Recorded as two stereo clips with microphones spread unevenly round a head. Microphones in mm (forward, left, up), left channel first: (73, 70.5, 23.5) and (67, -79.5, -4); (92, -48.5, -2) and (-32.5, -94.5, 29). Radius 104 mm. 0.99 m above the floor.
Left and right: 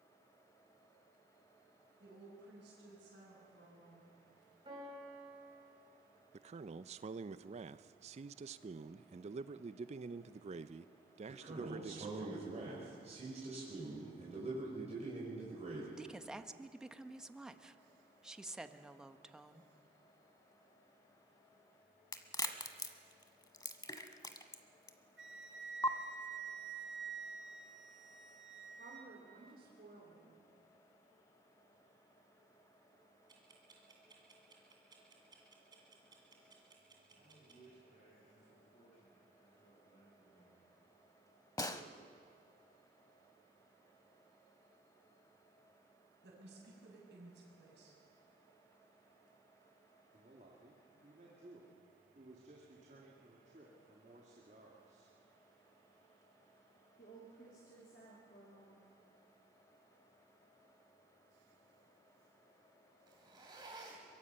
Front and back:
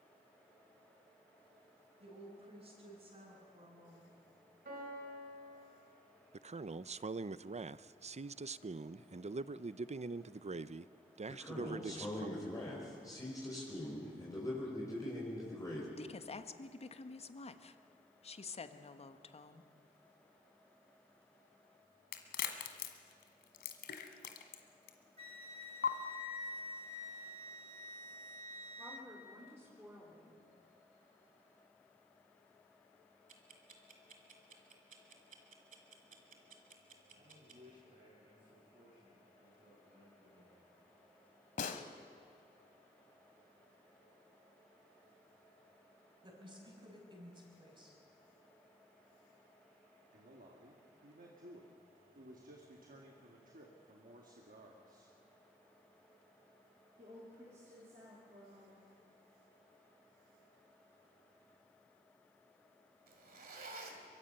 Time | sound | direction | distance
2.0 | a woman speaking | 125° right | 8 m
4.7 | a piano | 165° right | 4.5 m
6.3 | a man speaking | 120° right | 0.6 m
11.3 | a man speaking | 45° right | 5 m
16.0 | a woman speaking | 10° right | 1.3 m
22.1 | a crack | 35° left | 1.6 m
25.2 | a flute | 125° right | 1.5 m
28.8 | a woman speaking | 85° right | 3.5 m
33.3 | ticking | 165° right | 1.9 m
37.1 | a man speaking | 150° left | 8.5 m
41.6 | a gunshot | 45° left | 1.0 m
46.2 | a woman speaking | 105° right | 7 m
50.1 | a man speaking | 140° right | 2 m
57.0 | a woman speaking | 140° left | 2.5 m
63.1 | a zipper | 165° right | 2.5 m